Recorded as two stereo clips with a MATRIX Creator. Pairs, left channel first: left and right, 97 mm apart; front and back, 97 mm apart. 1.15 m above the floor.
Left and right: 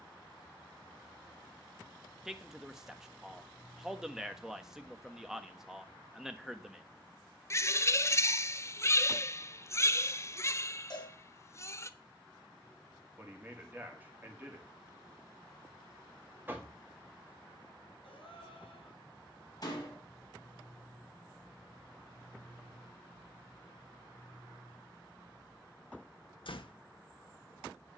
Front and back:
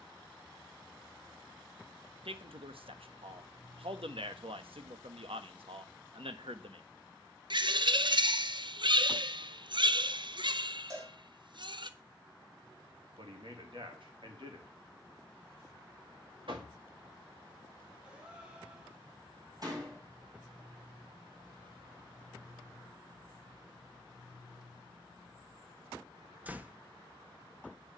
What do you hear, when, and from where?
2.2 s a man speaking: 175° right, 1.2 m
7.5 s a bird: 150° left, 0.6 m
10.9 s a cowbell: 130° left, 4 m
13.2 s a man speaking: 155° right, 2.5 m
16.5 s knocking: 155° right, 2.5 m
18.0 s a gasp: 105° left, 5 m
19.6 s a door slam: 135° left, 5.5 m
26.4 s a door slam: 110° left, 0.9 m